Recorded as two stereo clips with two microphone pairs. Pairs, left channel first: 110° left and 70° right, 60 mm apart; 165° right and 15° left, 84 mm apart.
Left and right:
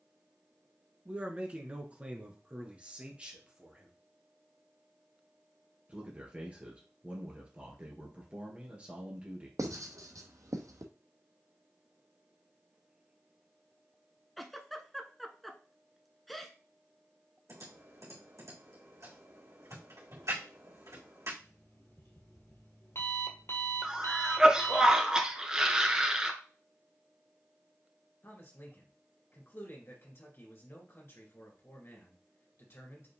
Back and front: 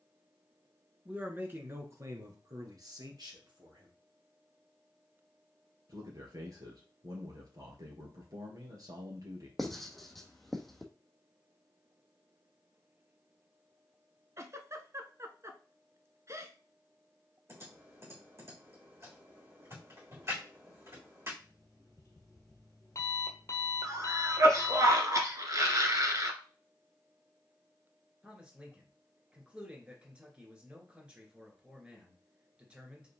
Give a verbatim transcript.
We are making no claim of early saintship for him. To look at their faces, one would have thought they were performing a solemn duty. Thomas Lincoln, concluding that Kentucky was no country for a poor man, determined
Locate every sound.
1.1 s a man speaking: 35° right, 1.1 m; by 3.9 s straight ahead, 2.5 m
5.9 s a man speaking: 5° right, 2 m
9.6 s writing: 75° right, 1.1 m
14.4 s a giggle: 25° left, 0.7 m
17.5 s typing on a keyboard: 40° right, 3.5 m
21.4 s an alarm clock: 145° left, 1.3 m
23.8 s a cough: straight ahead, 1.5 m
28.2 s a man speaking: 90° left, 2 m